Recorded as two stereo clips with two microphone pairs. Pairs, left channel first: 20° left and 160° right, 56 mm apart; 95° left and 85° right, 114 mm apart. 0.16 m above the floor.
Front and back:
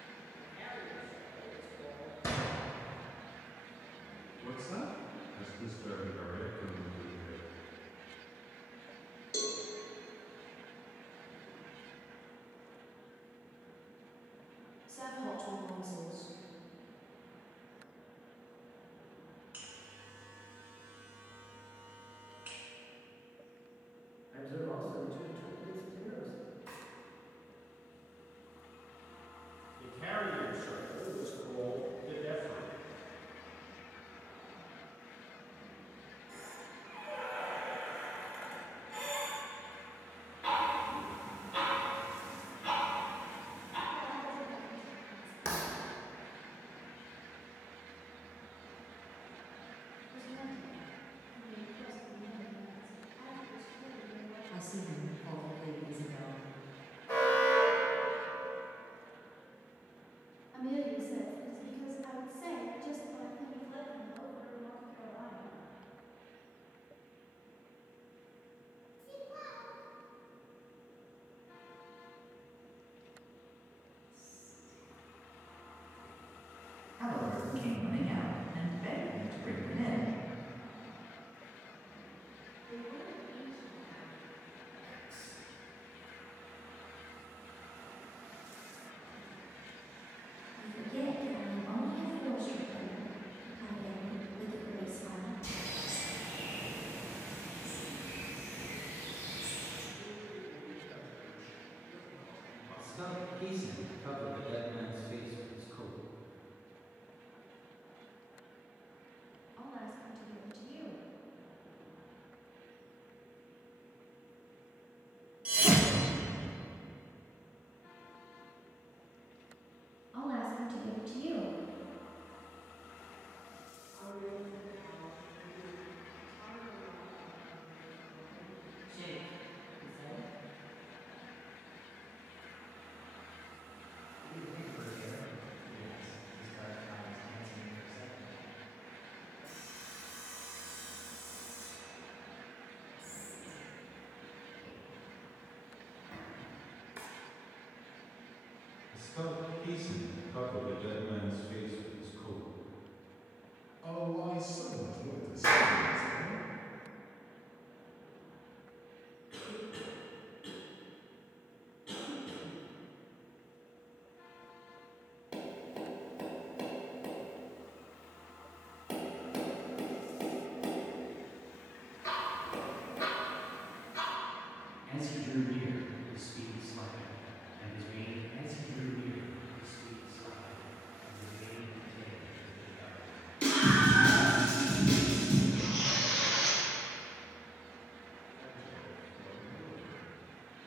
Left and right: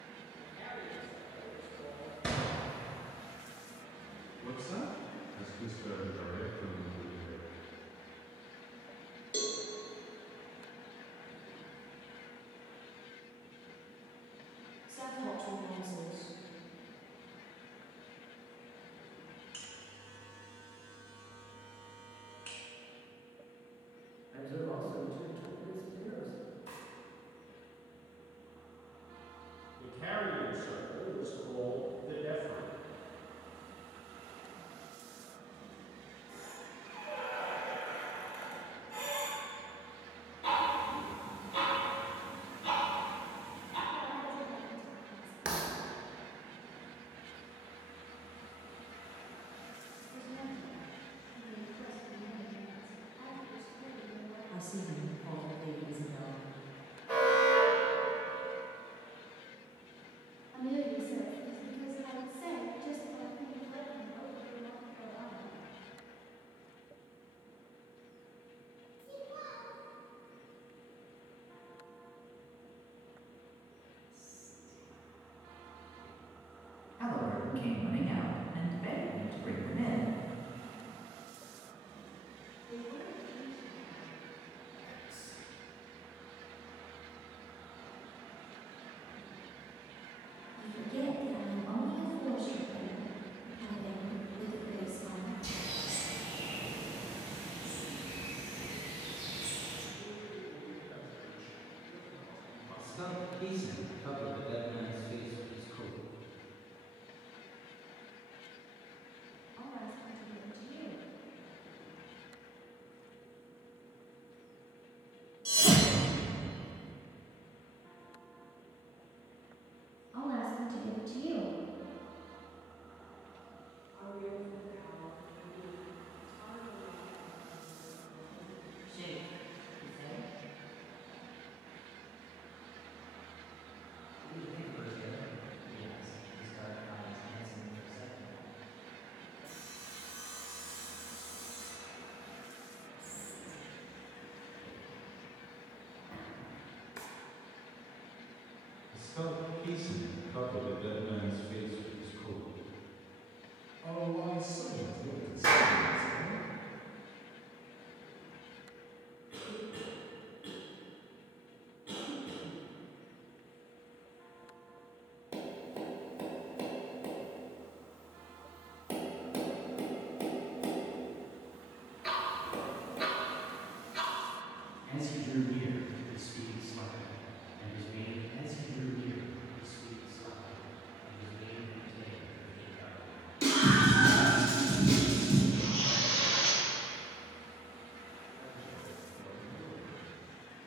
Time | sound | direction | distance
0.4 | a man speaking | 75° left | 1.9 m
2.2 | a gunshot | 15° left | 0.8 m
4.4 | a man speaking | 40° left | 1.1 m
9.3 | a cowbell | 20° left | 0.6 m
14.9 | a woman speaking | 20° right | 1.1 m
19.5 | a buzzer | 155° left | 0.9 m
24.3 | a man speaking | 20° right | 1.3 m
26.7 | a drawer | 80° left | 1.5 m
29.8 | a man speaking | 80° right | 1.1 m
36.3 | a squeak | 90° left | 0.8 m
40.4 | ticking | 85° left | 1.6 m
43.9 | a woman speaking | 55° left | 1.7 m
45.5 | writing | 5° right | 0.8 m
50.1 | a woman speaking | 110° left | 1.7 m
54.5 | a woman speaking | 30° left | 1.3 m
57.1 | an alarm | 25° left | 1.9 m
60.5 | a woman speaking | 10° right | 1.1 m
63.5 | a woman speaking | 5° right | 1.8 m
69.0 | a child speaking | 50° right | 0.9 m
74.1 | whispering | 50° left | 1.9 m
77.0 | a man speaking | 140° left | 1.1 m
82.7 | a woman speaking | 5° left | 1.4 m
84.8 | whispering | 70° left | 1.3 m
90.6 | a woman speaking | 5° right | 1.5 m
95.4 | a bird | 45° left | 1.6 m
100.0 | a man speaking | 25° left | 1.8 m
102.8 | a man speaking | 160° left | 1.2 m
109.6 | a woman speaking | 75° right | 1.0 m
115.5 | a thud | 135° left | 0.5 m
120.1 | a woman speaking | 105° right | 1.6 m
123.9 | a woman speaking | 5° right | 1.4 m
128.9 | a woman speaking | 25° left | 1.3 m
134.2 | a man speaking | 25° left | 1.5 m
139.4 | sawing | 65° left | 1.3 m
143.0 | whispering | 35° left | 1.1 m
147.0 | a drawer | 150° left | 0.5 m
148.9 | a man speaking | 15° right | 1.2 m
153.8 | a man speaking | 45° right | 1.0 m
155.4 | a clap | 40° left | 1.9 m
159.3 | a cough | 40° right | 1.2 m
165.3 | tapping | 110° right | 0.9 m
172.0 | ticking | 5° left | 0.6 m
174.9 | a man speaking | 80° left | 1.4 m
178.3 | a man speaking | 50° left | 1.4 m
183.4 | a scream | 55° left | 1.3 m
185.5 | tearing paper | 110° left | 1.1 m
188.4 | a man speaking | 35° left | 1.6 m